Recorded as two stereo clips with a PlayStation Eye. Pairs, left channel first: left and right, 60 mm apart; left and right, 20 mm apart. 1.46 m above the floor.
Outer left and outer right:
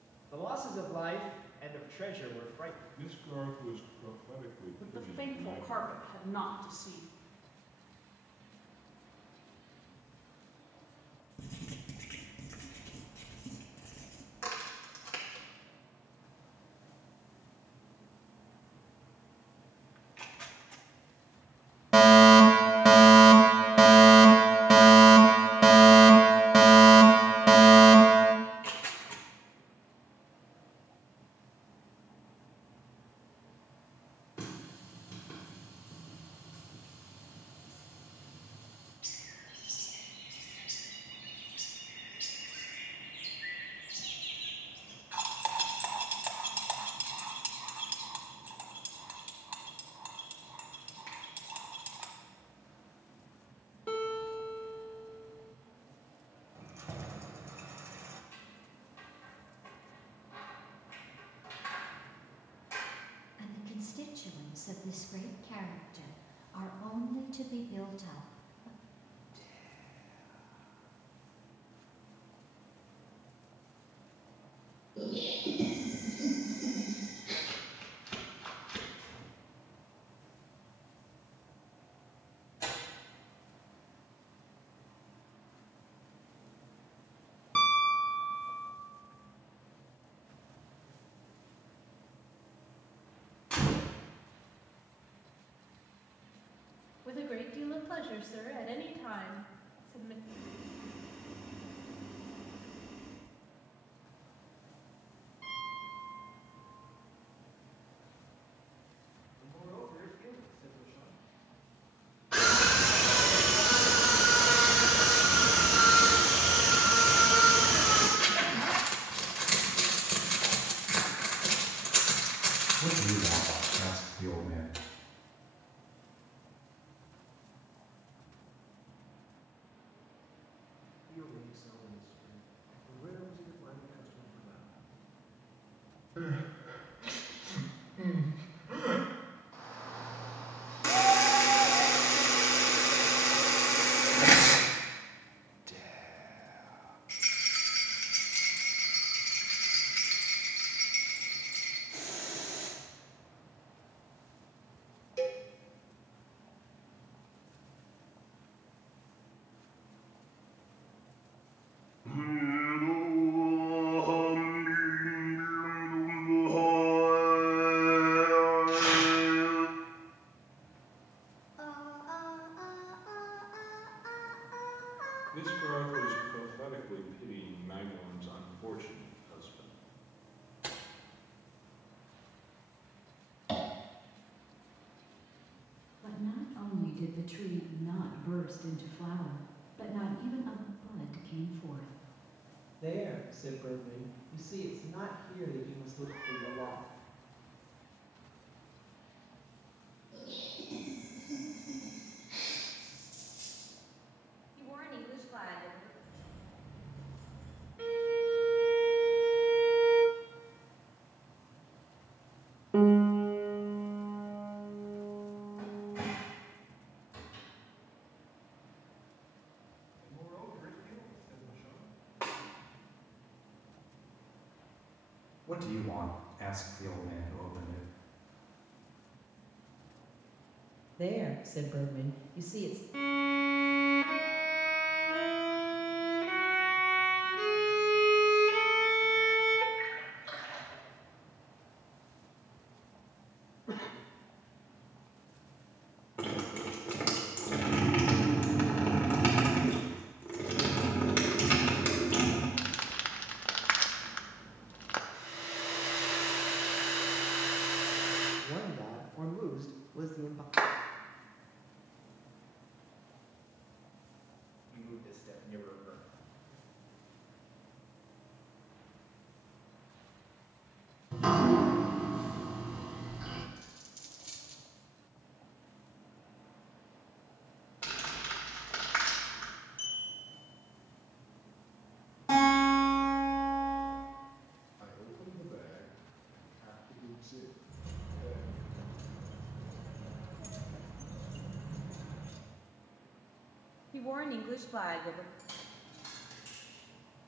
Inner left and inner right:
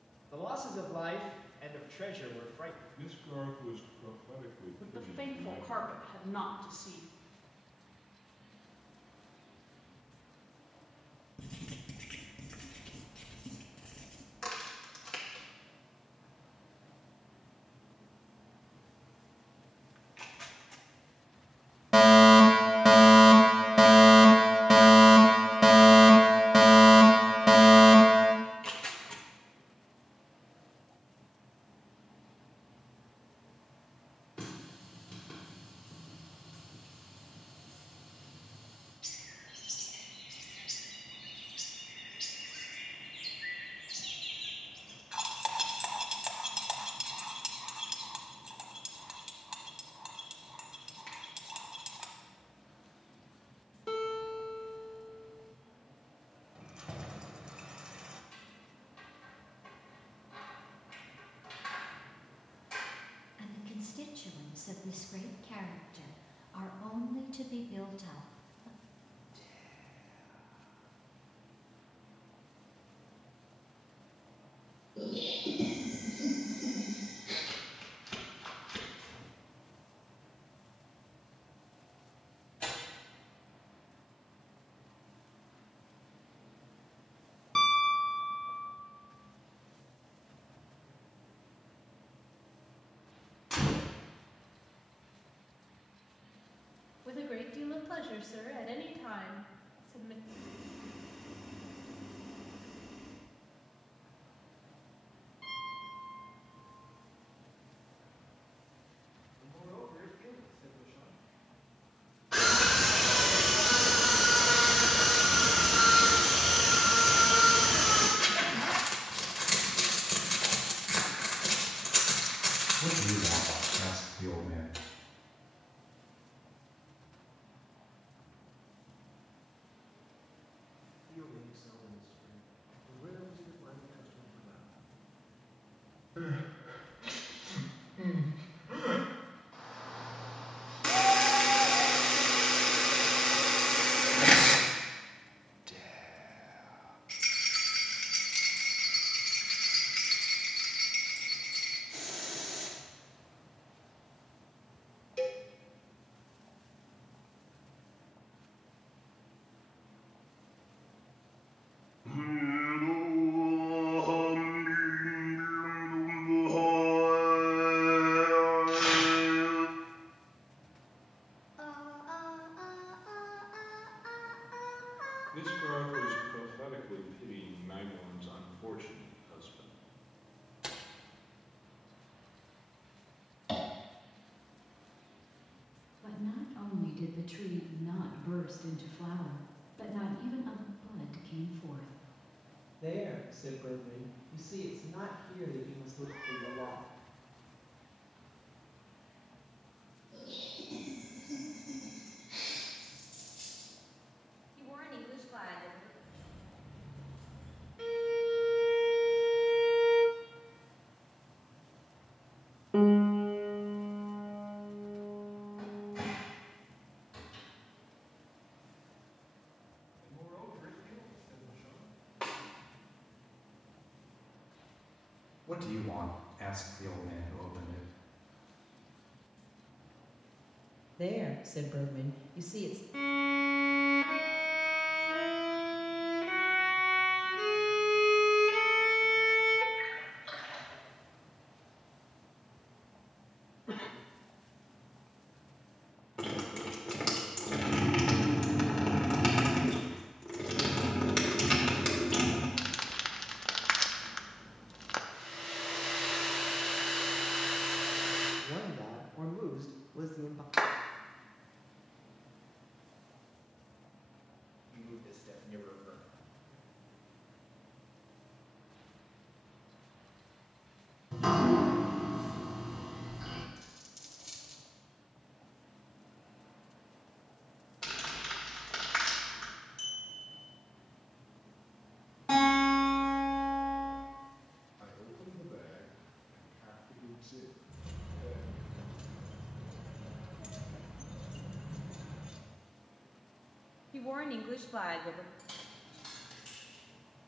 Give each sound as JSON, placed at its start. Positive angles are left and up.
{"t": 0.3, "sound": "a man speaking", "side_deg": 50, "distance_m": 1.9}
{"t": 3.0, "sound": "a man speaking", "side_deg": -20, "distance_m": 1.5}
{"t": 4.8, "sound": "a woman speaking", "side_deg": 70, "distance_m": 1.5}
{"t": 11.4, "sound": "writing", "side_deg": 50, "distance_m": 0.8}
{"t": 14.3, "sound": "a crack", "side_deg": 45, "distance_m": 1.4}
{"t": 19.9, "sound": "tearing paper", "side_deg": 15, "distance_m": 0.8}
{"t": 21.9, "sound": "a fire alarm", "side_deg": -5, "distance_m": 1.0}
{"t": 28.4, "sound": "tearing paper", "side_deg": 40, "distance_m": 0.8}
{"t": 34.4, "sound": "a running tap", "side_deg": 55, "distance_m": 3.0}
{"t": 39.0, "sound": "a bird", "side_deg": 35, "distance_m": 1.2}
{"t": 45.1, "sound": "cutlery clinking", "side_deg": -30, "distance_m": 0.8}
{"t": 51.1, "sound": "a finger snap", "side_deg": 55, "distance_m": 2.0}
{"t": 53.9, "sound": "a guitar", "side_deg": 20, "distance_m": 0.8}
{"t": 56.5, "sound": "keys jangling", "side_deg": -45, "distance_m": 0.6}
{"t": 58.3, "sound": "scissors", "side_deg": 50, "distance_m": 2.5}
{"t": 63.4, "sound": "a woman speaking", "side_deg": 80, "distance_m": 1.3}
{"t": 69.3, "sound": "whispering", "side_deg": 40, "distance_m": 1.7}
{"t": 75.0, "sound": "laughter", "side_deg": 15, "distance_m": 1.8}
{"t": 77.5, "sound": "crumpling", "side_deg": 20, "distance_m": 1.6}
{"t": 79.0, "sound": "a gunshot", "side_deg": 60, "distance_m": 4.0}
{"t": 82.6, "sound": "tearing paper", "side_deg": 80, "distance_m": 2.5}
{"t": 87.5, "sound": "a piano", "side_deg": 25, "distance_m": 0.7}
{"t": 93.5, "sound": "a gunshot", "side_deg": 15, "distance_m": 1.8}
{"t": 97.0, "sound": "a woman speaking", "side_deg": 25, "distance_m": 1.4}
{"t": 100.2, "sound": "boiling", "side_deg": 15, "distance_m": 0.9}
{"t": 105.4, "sound": "a piano", "side_deg": 45, "distance_m": 3.0}
{"t": 109.4, "sound": "a man speaking", "side_deg": 90, "distance_m": 3.5}
{"t": 112.3, "sound": "a scream", "side_deg": 15, "distance_m": 1.1}
{"t": 118.2, "sound": "a zipper", "side_deg": 10, "distance_m": 1.0}
{"t": 122.8, "sound": "a man speaking", "side_deg": 30, "distance_m": 2.5}
{"t": 124.7, "sound": "tearing paper", "side_deg": -5, "distance_m": 1.3}
{"t": 131.1, "sound": "a man speaking", "side_deg": 65, "distance_m": 1.7}
{"t": 136.2, "sound": "crying", "side_deg": -20, "distance_m": 1.3}
{"t": 139.5, "sound": "a shout", "side_deg": 55, "distance_m": 4.0}
{"t": 140.8, "sound": "a buzzer", "side_deg": 50, "distance_m": 0.8}
{"t": 145.7, "sound": "whispering", "side_deg": -45, "distance_m": 0.7}
{"t": 147.1, "sound": "a rattle", "side_deg": 45, "distance_m": 1.1}
{"t": 151.9, "sound": "a hiss", "side_deg": 50, "distance_m": 1.9}
{"t": 155.2, "sound": "a cowbell", "side_deg": 60, "distance_m": 1.5}
{"t": 162.1, "sound": "singing", "side_deg": 35, "distance_m": 0.7}
{"t": 168.7, "sound": "tearing paper", "side_deg": 55, "distance_m": 1.7}
{"t": 171.6, "sound": "singing", "side_deg": 55, "distance_m": 0.7}
{"t": 175.3, "sound": "a man speaking", "side_deg": 70, "distance_m": 1.9}
{"t": 180.6, "sound": "tearing paper", "side_deg": -30, "distance_m": 0.9}
{"t": 183.5, "sound": "tapping", "side_deg": 30, "distance_m": 3.0}
{"t": 186.0, "sound": "a woman speaking", "side_deg": 55, "distance_m": 2.5}
{"t": 192.8, "sound": "a woman speaking", "side_deg": 40, "distance_m": 1.7}
{"t": 196.0, "sound": "a cat meowing", "side_deg": -35, "distance_m": 1.8}
{"t": 200.1, "sound": "laughter", "side_deg": 35, "distance_m": 4.0}
{"t": 202.8, "sound": "a dropped coin", "side_deg": 55, "distance_m": 3.0}
{"t": 204.6, "sound": "a woman speaking", "side_deg": 55, "distance_m": 3.0}
{"t": 206.0, "sound": "keys jangling", "side_deg": 75, "distance_m": 2.0}
{"t": 207.8, "sound": "a violin", "side_deg": -25, "distance_m": 0.5}
{"t": 212.7, "sound": "a piano", "side_deg": -35, "distance_m": 0.6}
{"t": 215.6, "sound": "a cupboard door", "side_deg": 40, "distance_m": 2.5}
{"t": 220.0, "sound": "a man speaking", "side_deg": 50, "distance_m": 3.5}
{"t": 222.2, "sound": "a snare drum", "side_deg": 50, "distance_m": 1.7}
{"t": 225.5, "sound": "a man speaking", "side_deg": 85, "distance_m": 2.5}
{"t": 231.0, "sound": "a woman speaking", "side_deg": -35, "distance_m": 1.3}
{"t": 232.9, "sound": "a violin", "side_deg": 15, "distance_m": 0.9}
{"t": 239.8, "sound": "a splash", "side_deg": 80, "distance_m": 1.8}
{"t": 243.7, "sound": "a cough", "side_deg": 70, "distance_m": 0.6}
{"t": 246.2, "sound": "dripping", "side_deg": 40, "distance_m": 1.3}
{"t": 252.6, "sound": "crumpling", "side_deg": 30, "distance_m": 0.5}
{"t": 255.1, "sound": "a hair dryer", "side_deg": 70, "distance_m": 3.5}
{"t": 258.4, "sound": "a man speaking", "side_deg": 5, "distance_m": 0.7}
{"t": 260.5, "sound": "a clap", "side_deg": -20, "distance_m": 0.7}
{"t": 264.7, "sound": "a man speaking", "side_deg": 30, "distance_m": 2.5}
{"t": 271.1, "sound": "dripping", "side_deg": -15, "distance_m": 1.2}
{"t": 273.6, "sound": "a dropped coin", "side_deg": -10, "distance_m": 1.2}
{"t": 277.8, "sound": "crumpling", "side_deg": 35, "distance_m": 3.0}
{"t": 279.8, "sound": "a clink", "side_deg": 30, "distance_m": 1.6}
{"t": 282.3, "sound": "a guitar", "side_deg": 80, "distance_m": 2.5}
{"t": 284.8, "sound": "a man speaking", "side_deg": 55, "distance_m": 1.7}
{"t": 287.7, "sound": "keys jangling", "side_deg": -45, "distance_m": 0.7}
{"t": 293.9, "sound": "a woman speaking", "side_deg": 65, "distance_m": 0.8}
{"t": 295.4, "sound": "a dropped coin", "side_deg": 45, "distance_m": 2.5}